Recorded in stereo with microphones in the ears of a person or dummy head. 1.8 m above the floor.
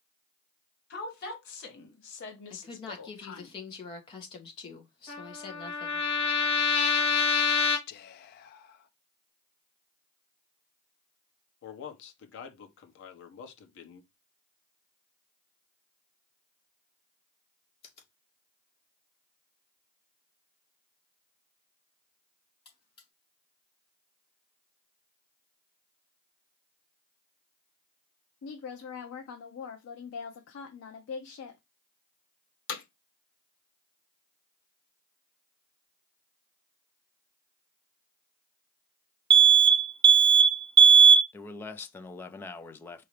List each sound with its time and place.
0.9 s a woman speaking: 55° left (ahead or behind), 2.5 m; by 3.5 s 90° left, 1.4 m
2.5 s a woman speaking: 30° left (ahead or behind), 1.5 m
5.1 s a trumpet: 30° left (ahead or behind), 2 m
7.9 s whispering: 55° left (ahead or behind), 0.6 m
11.6 s a man speaking: 65° left (ahead or behind), 1.2 m
17.8 s a finger snap: 35° left (ahead or behind), 2.5 m
22.6 s a buzzer: 25° left (ahead or behind), 4 m
28.4 s a woman speaking: 70° left (ahead or behind), 0.9 m
32.7 s hammering: 65° left (ahead or behind), 1.0 m
39.3 s an alarm: 25° right (ahead or behind), 0.5 m
41.3 s a man speaking: 15° left (ahead or behind), 0.6 m